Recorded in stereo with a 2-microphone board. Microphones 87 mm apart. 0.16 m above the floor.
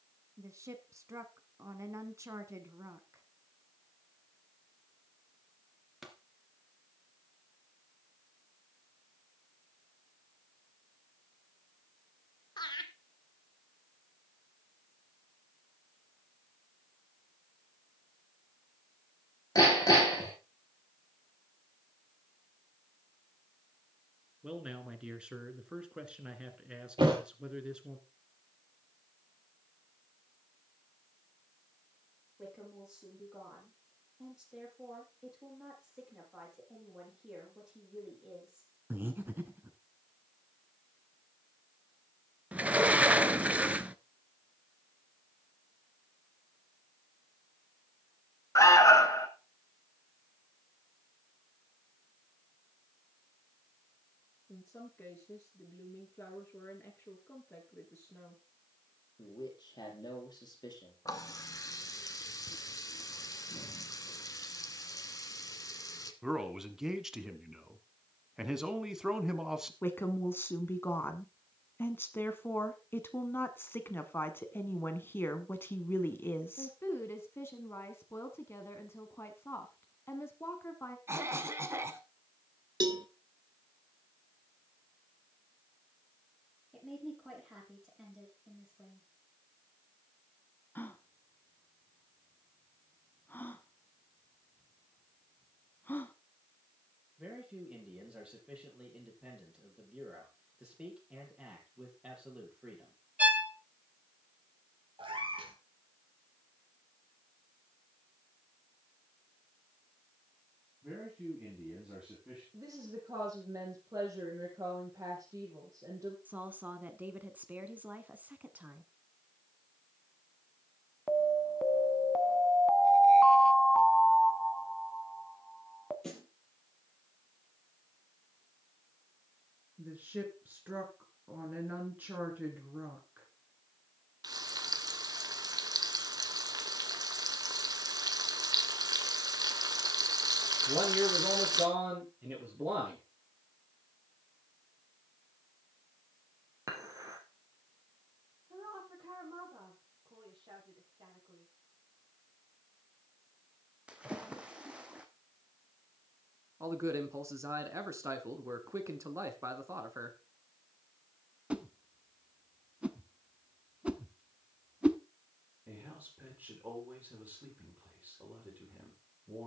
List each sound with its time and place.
0.4 s a woman speaking: 30° right (ahead or behind), 1.3 m
6.0 s a pop: 5° right (ahead or behind), 2 m
12.6 s laughter: 50° left (ahead or behind), 1.7 m
19.6 s hammering: 45° left (ahead or behind), 8 m
24.4 s a man speaking: 10° right (ahead or behind), 2.0 m
27.0 s a thud: 60° right (ahead or behind), 3 m
32.4 s a woman speaking: 5° right (ahead or behind), 6 m
38.9 s breathing: 20° right (ahead or behind), 1.3 m
42.5 s a sliding door: 15° right (ahead or behind), 0.5 m
48.5 s an alarm: 35° left (ahead or behind), 1.3 m
54.5 s a woman speaking: 15° left (ahead or behind), 3 m
59.2 s a man speaking: 50° left (ahead or behind), 4 m
61.0 s a running tap: 40° left (ahead or behind), 1.2 m
66.2 s a man speaking: 5° right (ahead or behind), 1.1 m
69.8 s a woman speaking: 25° left (ahead or behind), 1.2 m
76.6 s a woman speaking: 30° left (ahead or behind), 1.2 m
81.1 s a cough: 25° right (ahead or behind), 1.2 m
82.8 s a cowbell: 50° right (ahead or behind), 0.7 m
86.7 s a woman speaking: centre (ahead or behind), 6.5 m
90.8 s a gasp: 20° left (ahead or behind), 1.0 m
97.2 s a man speaking: 10° right (ahead or behind), 5 m
103.2 s a violin: 15° right (ahead or behind), 1.0 m
105.0 s a cat meowing: 70° right (ahead or behind), 2.5 m
110.8 s a man speaking: 10° right (ahead or behind), 7 m
112.5 s a woman speaking: 30° right (ahead or behind), 4 m
116.2 s a woman speaking: 20° right (ahead or behind), 1.2 m
121.1 s an alarm: 5° left (ahead or behind), 0.9 m
126.0 s a snare drum: 5° left (ahead or behind), 4 m
129.8 s a woman speaking: 20° right (ahead or behind), 2.5 m
134.2 s frying: 45° right (ahead or behind), 0.9 m
140.7 s a man speaking: 20° right (ahead or behind), 4 m
146.7 s dishes clattering: 35° right (ahead or behind), 3 m
148.5 s a woman speaking: 60° right (ahead or behind), 5 m
153.9 s a splash: 10° right (ahead or behind), 1.3 m
156.6 s a man speaking: 30° right (ahead or behind), 1.5 m
161.5 s a whoosh: 15° right (ahead or behind), 0.6 m
165.7 s a man speaking: 15° right (ahead or behind), 6 m